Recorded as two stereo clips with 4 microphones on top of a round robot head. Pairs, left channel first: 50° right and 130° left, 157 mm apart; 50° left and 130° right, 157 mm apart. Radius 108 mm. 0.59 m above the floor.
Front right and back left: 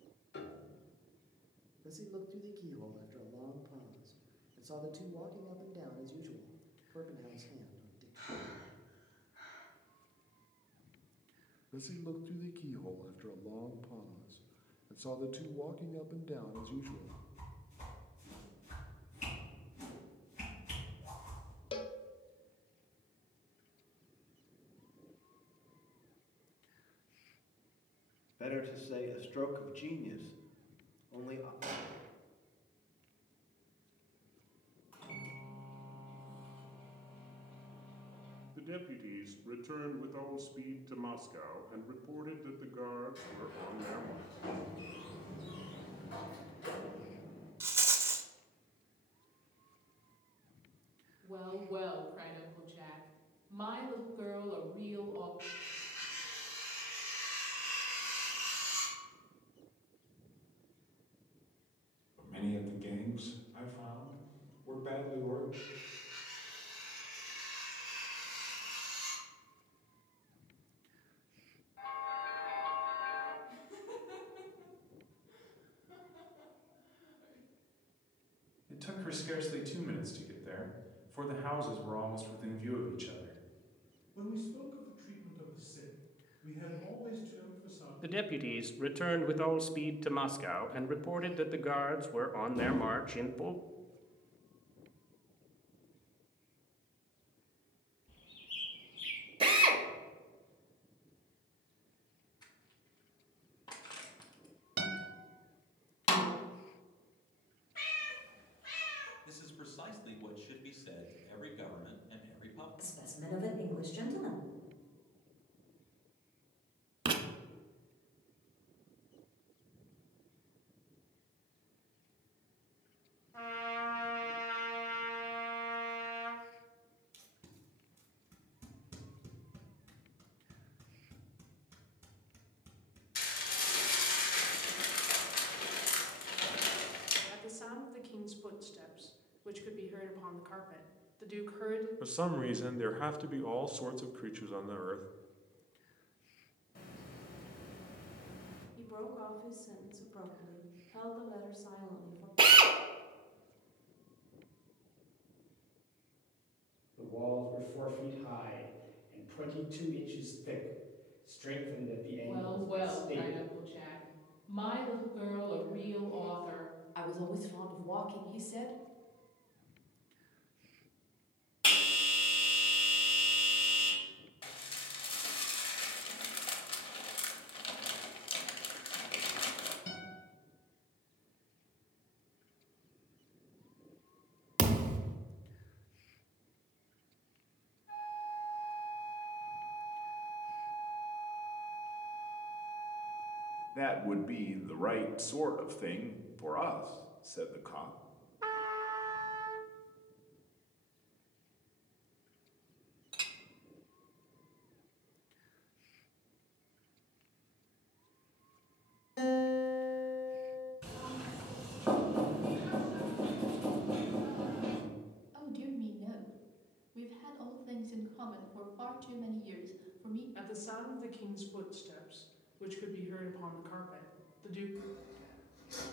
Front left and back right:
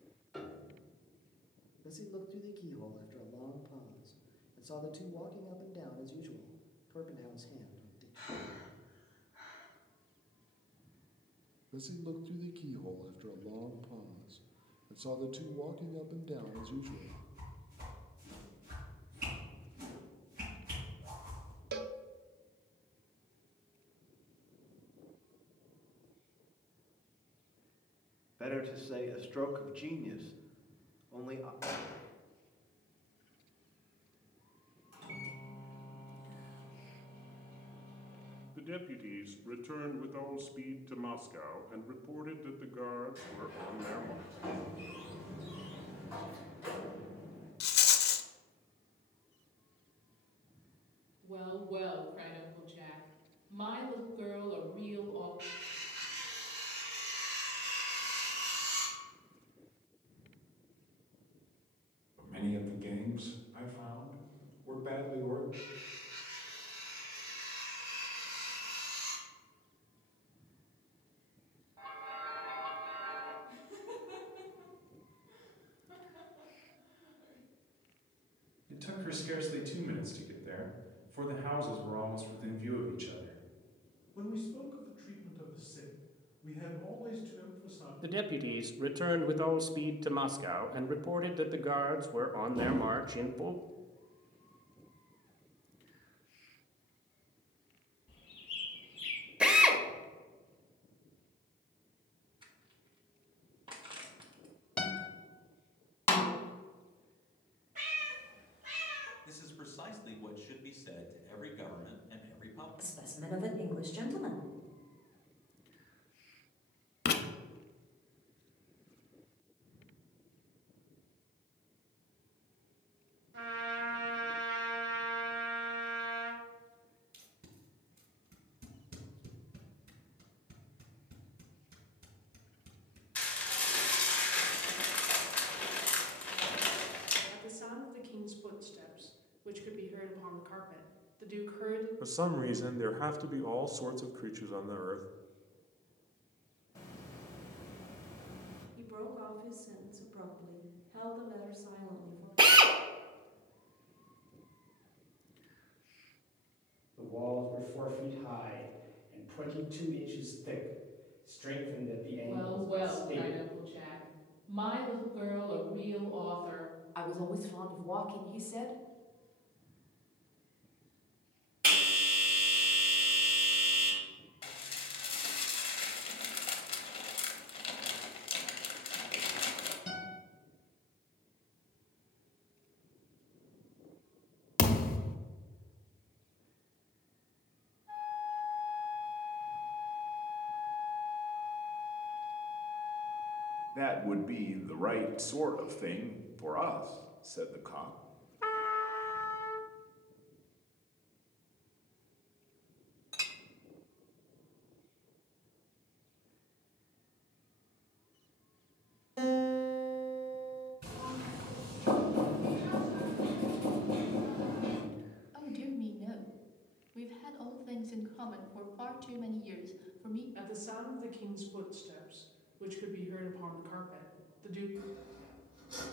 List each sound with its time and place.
0.3 s a piano: 35° right, 0.6 m
1.8 s a man speaking: 85° left, 0.8 m
8.2 s breathing: 55° right, 2.5 m
11.7 s a man speaking: 120° right, 0.7 m
16.6 s a whoosh: 100° right, 3 m
21.7 s a cowbell: 110° right, 0.5 m
28.4 s a man speaking: 45° right, 1.0 m
31.6 s a gunshot: 120° left, 1.0 m
34.9 s a microwave: 135° right, 2 m
38.5 s a man speaking: 165° left, 0.7 m
43.1 s a sliding door: 50° right, 3 m
47.6 s a rattle: 55° left, 0.5 m
51.2 s a woman speaking: 160° right, 1.8 m
55.4 s cutlery clinking: 125° right, 2 m
62.2 s a man speaking: 100° right, 2.5 m
65.5 s cutlery clinking: 145° right, 2.5 m
71.8 s a bell: 60° right, 1.2 m
73.4 s laughter: 70° right, 2.5 m
78.7 s a man speaking: 140° right, 2.5 m
84.2 s a man speaking: 30° right, 1.9 m
88.0 s a man speaking: 130° right, 0.6 m
92.5 s a thud: 70° right, 2.5 m
98.1 s a bird: 5° right, 1.0 m
99.4 s a drill: 155° left, 1.0 m
102.4 s crushing: 95° right, 1.5 m
104.8 s a guitar: 135° left, 0.7 m
106.1 s a snare drum: 20° right, 1.5 m
107.8 s a cat meowing: 85° right, 1.6 m
109.2 s a man speaking: 15° right, 1.5 m
112.8 s a woman speaking: 55° right, 3 m
117.0 s writing: 70° left, 0.6 m
123.3 s a trumpet: 125° right, 1.3 m
127.1 s tape being pulled: 155° right, 1.2 m
133.2 s dishes clattering: 30° right, 1.2 m
137.3 s a woman speaking: 145° right, 1.4 m
142.0 s a man speaking: 155° right, 0.6 m
146.8 s a hiss: 20° right, 1.1 m
148.8 s a woman speaking: 115° right, 1.5 m
152.4 s a drill: straight behind, 0.8 m
157.0 s a man speaking: 60° right, 3 m
162.2 s a woman speaking: 85° right, 1.4 m
166.9 s a woman speaking: 25° right, 1.8 m
171.6 s a bell: 105° right, 3 m
174.4 s dishes clattering: straight ahead, 0.9 m
179.9 s a guitar: 40° right, 2 m
184.6 s a thud: 85° left, 0.7 m
187.9 s a flute: 60° right, 2.5 m
193.8 s a man speaking: 95° right, 0.8 m
198.4 s a trumpet: 100° left, 0.5 m
203.1 s a clink: 175° left, 0.7 m
209.2 s a guitar: 75° right, 1.4 m
210.8 s knocking: 145° right, 3 m
215.3 s a woman speaking: 140° left, 1.3 m
220.3 s a woman speaking: 95° right, 1.4 m
224.8 s sawing: 65° right, 2.0 m